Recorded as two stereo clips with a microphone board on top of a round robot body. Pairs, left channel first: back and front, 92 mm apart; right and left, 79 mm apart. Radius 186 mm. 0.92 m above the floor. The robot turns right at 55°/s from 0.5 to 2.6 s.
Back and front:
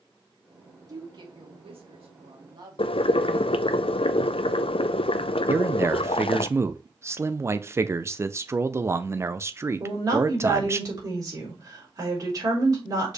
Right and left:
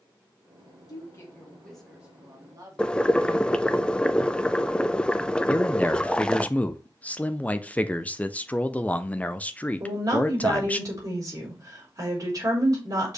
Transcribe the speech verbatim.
Here and there, figures move, slim white figures that strolled along the narrow street, I will not or be at times. bribing to please you. I have determined not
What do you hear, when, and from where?
0.9 s a woman speaking: 50° right, 2.5 m; by 3.8 s 45° left, 2.5 m
2.8 s boiling: 170° right, 0.5 m
5.5 s a man speaking: 35° right, 0.8 m
9.8 s a woman speaking: 50° left, 4.5 m